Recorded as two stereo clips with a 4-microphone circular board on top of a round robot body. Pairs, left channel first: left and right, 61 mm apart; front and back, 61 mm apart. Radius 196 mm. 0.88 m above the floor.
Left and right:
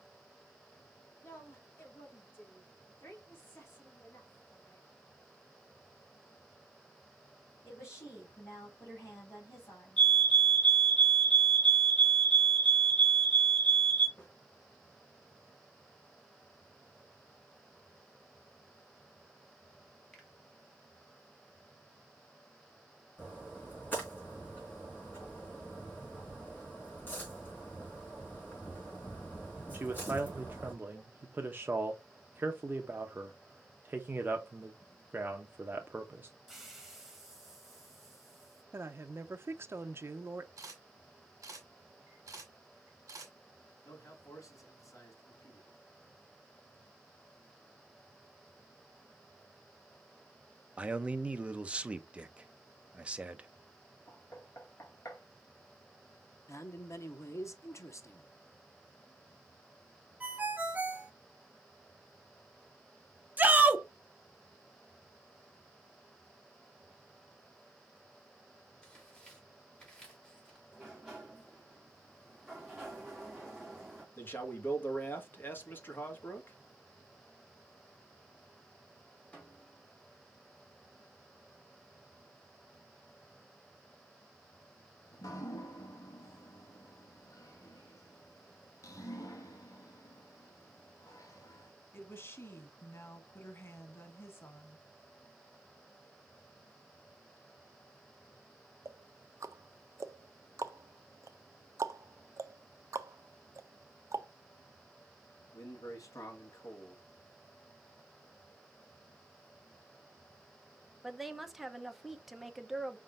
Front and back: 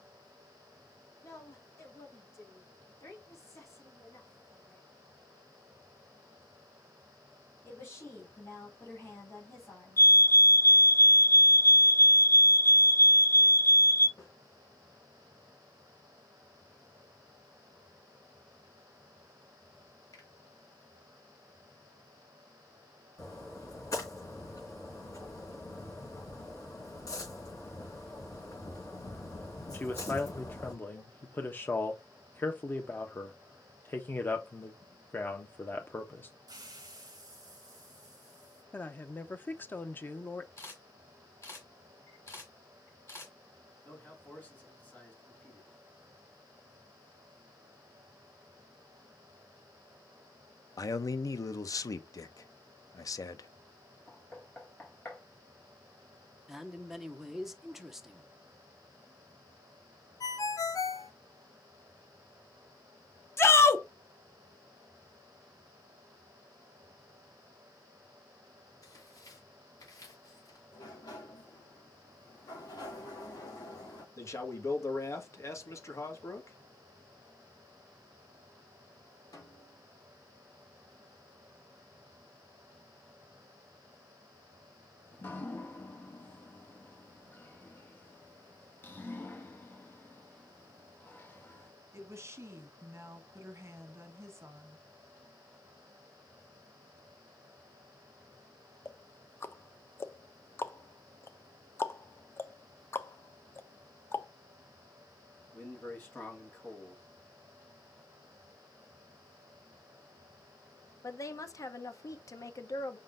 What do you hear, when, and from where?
1.2 s a woman speaking: 40° left, 2.5 m
7.6 s a woman speaking: 55° left, 3.5 m
10.0 s a fire alarm: 20° left, 1.9 m
14.2 s a snare drum: 30° left, 1.7 m
20.1 s a finger snap: 10° left, 2.5 m
23.2 s a splash: 25° left, 3.5 m
29.7 s a man speaking: 45° right, 1.0 m
36.5 s a hiss: straight behind, 0.6 m
38.7 s a woman speaking: 50° right, 0.8 m
40.6 s a camera shutter: 50° right, 1.5 m
43.9 s a man speaking: 60° left, 3 m
50.8 s a man speaking: 20° right, 0.7 m
54.1 s knocking: 55° left, 2.0 m
56.5 s a man speaking: 95° left, 1.2 m
60.2 s a ringtone: 25° right, 0.8 m
63.4 s a shout: 35° right, 1.4 m
68.8 s tearing paper: 15° left, 3 m
70.7 s a sliding door: straight ahead, 0.6 m
74.2 s a man speaking: 35° left, 1.7 m
79.3 s a snare drum: 15° left, 3 m
85.0 s dripping: 55° left, 0.6 m
91.9 s a woman speaking: 135° left, 1.5 m
98.8 s ticking: 50° right, 0.5 m
105.5 s a man speaking: 60° left, 1.8 m
111.0 s a woman speaking: 5° right, 1.0 m